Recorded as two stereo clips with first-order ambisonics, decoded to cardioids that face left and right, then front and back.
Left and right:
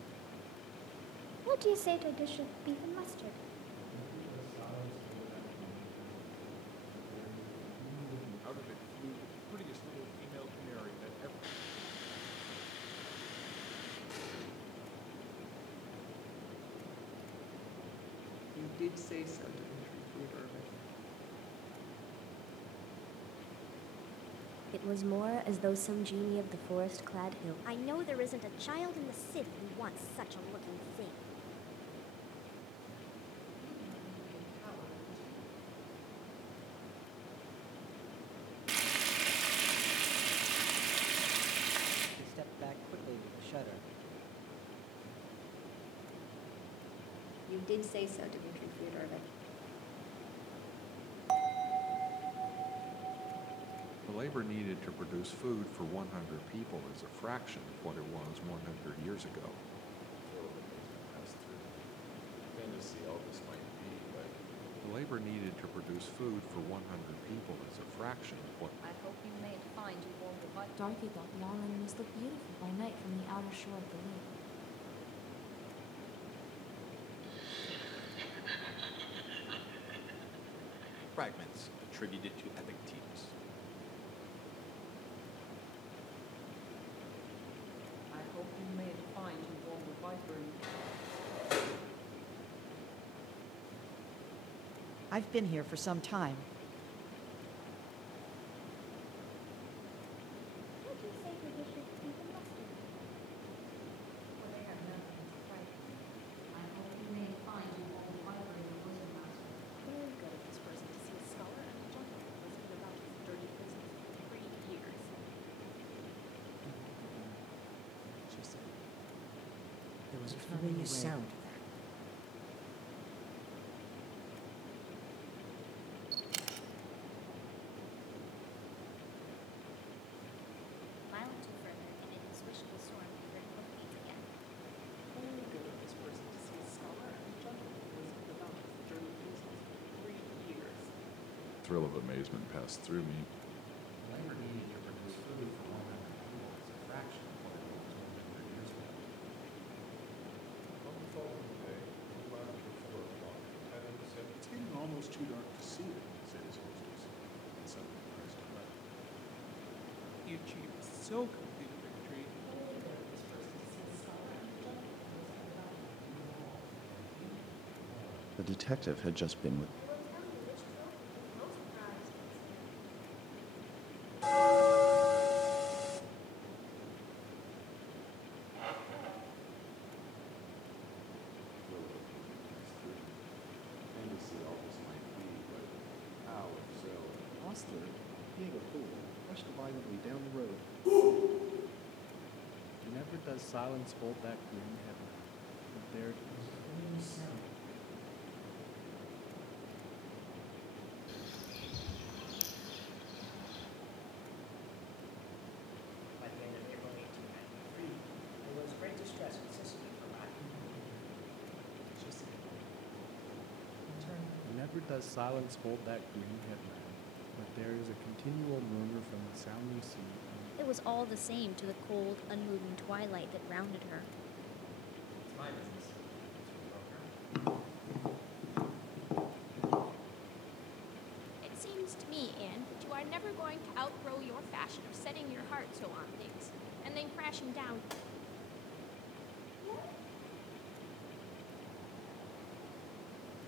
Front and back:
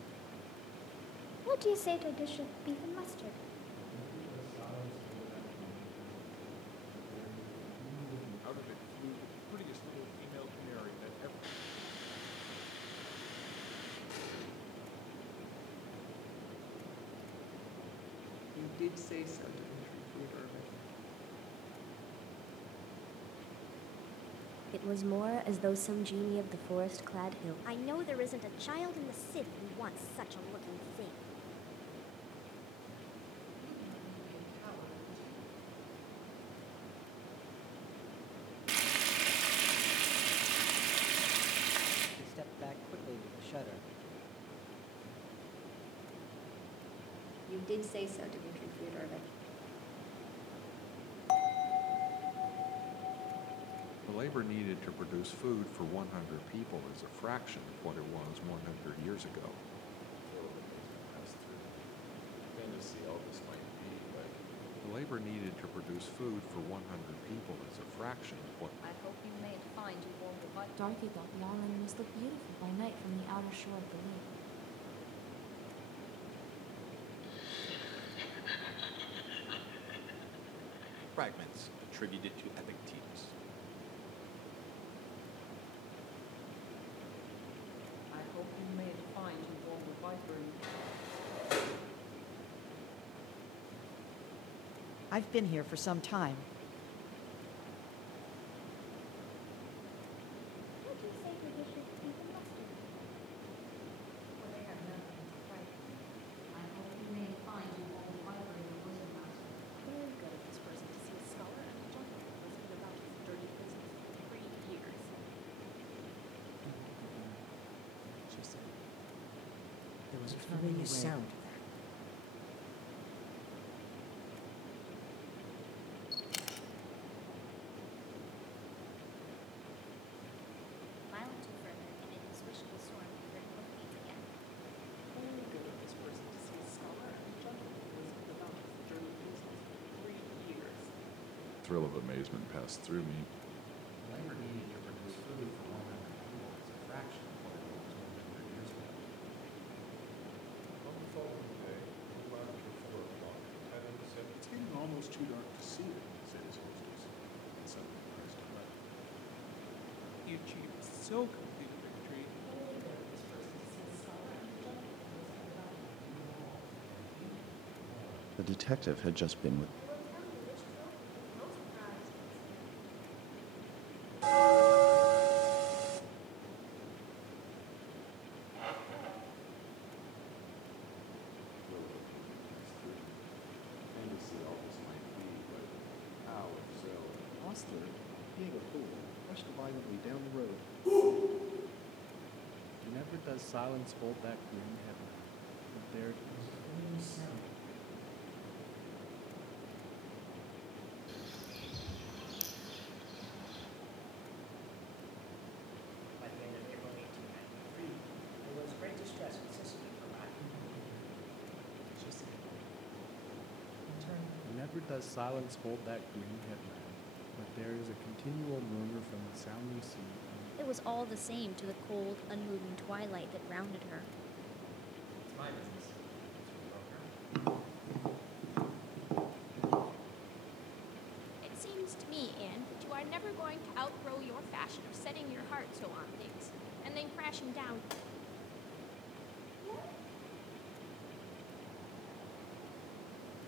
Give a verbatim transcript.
What do you say to a dish of beef and mustard? Out of it flew the prettiest little female canary that ever... You did say sentimentary food, Irving. It was more as though some genie of the forest-clad hill... I know there isn't a child in the city who wants such a looking thing. He stepped back quickly with a shudder. You did say so, Dimitri Fyodorovich. The labor needed to produce food for one hundred people is a fraction of what it was one hundred years ago. The labor needed to produce food for one hundred people is a fraction of what... I hope you may find you warm the butt. Dorothy thought the island must look beautiful by night from the outer shore of the lake. Fragments attributed to Epictetus. I hope you may find you warm the viper. I've been here for some time. What do you say to a dish of beef and mustard? Well, they have nothing to fight. I hope you may find you warm the viper in the bosom master. Very good of this person to see a scholar and a gentleman listening about his dirty business for three years. She said. There was a familiar sound to that. A thrill of amazement passed through me. The labor needed to produce food for one hundred people is a fraction of what it was one hundred years ago. On the following day, we left at four o'clock, and it said, it's getting almost too dark to see it, said his hostess, and suddenly pressed a button. You achieved so complete a victory. Only good of this person to see a scholar and a gentleman was about. The detective had just been with being a fool, rushed violently down the road. Never does silence hold that grim heaven. But there it is. By the end of April eighteen ninety-three, there was great distress in Sicily for Latin. She said, never does silence hold that green headland. But there is a continual murmur from the sounding sea. It was all the same to the cold, unmoving twilight that rounded her. It's my business. It seems to me, Anne, that you are never going to outgrow your fashion of setting your heart so on things, and then crashing down.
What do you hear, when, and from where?
1.5 s a woman speaking: 60° right, 0.6 m; by 3.4 s 70° right, 2.5 m
3.8 s a man speaking: 105° right, 8 m
8.4 s a man speaking: 10° right, 1.1 m
11.4 s a hiss: 60° left, 5.5 m
14.1 s an explosion: 20° left, 4 m
18.5 s a woman speaking: 30° left, 2.5 m
24.7 s a woman speaking: 130° right, 0.9 m
27.6 s a woman speaking: 45° left, 0.7 m
33.5 s a woman speaking: straight behind, 7 m
38.7 s frying: 145° right, 2.5 m
42.2 s a man speaking: 80° right, 1.0 m
47.5 s a woman speaking: 95° left, 2.5 m
51.3 s a bell: 30° right, 1.3 m
54.1 s a man speaking: 5° right, 1.2 m
60.3 s a man speaking: 30° left, 3.5 m
64.8 s a man speaking: 70° right, 0.6 m
68.8 s a woman speaking: 40° right, 1.8 m
70.8 s a woman speaking: 155° left, 1.8 m
77.2 s laughter: 30° right, 4 m
81.2 s a man speaking: 160° left, 1.2 m
88.1 s a woman speaking: straight ahead, 2 m
90.6 s a sliding door: 40° left, 7 m
95.1 s a man speaking: 25° right, 0.5 m
100.8 s a woman speaking: straight ahead, 1.2 m
104.4 s a woman speaking: 80° right, 5.5 m
106.5 s a woman speaking: 100° right, 9.5 m
109.8 s a woman speaking: 135° left, 2.5 m
116.6 s a woman speaking: 160° right, 1.0 m
120.1 s a man speaking: 15° right, 1.1 m
126.1 s a camera shutter: 70° right, 1.8 m
131.0 s a woman speaking: 80° left, 2 m
135.1 s a woman speaking: 20° left, 3.5 m
141.6 s a man speaking: 130° left, 0.9 m
144.0 s a man speaking: 105° right, 5.5 m
150.8 s a man speaking: 175° left, 4 m
154.3 s a man speaking: 5° right, 1.9 m
160.3 s a woman speaking: 5° left, 1.3 m
162.4 s a woman speaking: 110° right, 8 m
165.8 s a man speaking: 145° right, 7 m
168.4 s a man speaking: 165° right, 0.6 m
169.8 s a woman speaking: 90° left, 5 m
174.2 s a bell: 165° left, 1.7 m
178.5 s a squeak: 130° right, 3 m
181.6 s a man speaking: 30° right, 2 m
187.3 s a man speaking: 25° right, 2.0 m
190.8 s a shout: 75° left, 1.0 m
192.8 s a man speaking: 145° left, 1.0 m
196.2 s a man speaking: straight behind, 7 m
201.1 s a bird: 90° left, 4.5 m
206.2 s a man speaking: 115° left, 6 m
210.4 s a woman speaking: 165° right, 4.5 m
214.4 s a man speaking: 85° right, 0.9 m
220.6 s a woman speaking: 90° left, 0.6 m
225.2 s a man speaking: 150° left, 7 m
227.3 s tapping: 140° left, 1.2 m
231.4 s a woman speaking: 45° left, 1.2 m
237.9 s a gunshot: 10° left, 3 m
239.6 s a child speaking: 95° left, 2.5 m